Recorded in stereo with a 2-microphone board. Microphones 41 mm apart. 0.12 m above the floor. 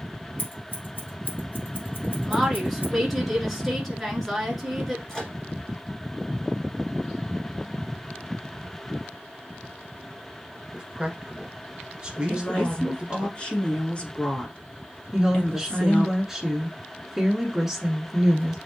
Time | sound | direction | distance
0.4 | scissors | 50° left (ahead or behind) | 1.8 m
2.2 | a woman speaking | 5° right (ahead or behind) | 1.6 m
5.1 | a microwave | 10° left (ahead or behind) | 1.6 m
10.7 | a man speaking | 20° right (ahead or behind) | 1.3 m
12.3 | a woman speaking | 25° left (ahead or behind) | 1.4 m
15.1 | a woman speaking | 10° right (ahead or behind) | 1.2 m